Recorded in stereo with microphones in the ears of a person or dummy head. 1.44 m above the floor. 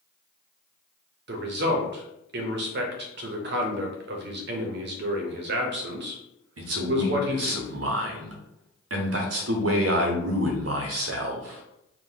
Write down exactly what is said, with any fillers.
The result, in respect to the conduct of his enemies during his absence, It's a was what he... weakness of mine, and that's the way I ruin myself.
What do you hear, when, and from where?
1.3 s a man speaking: 55° right (ahead or behind), 0.6 m
6.6 s a man speaking: 80° right, 0.7 m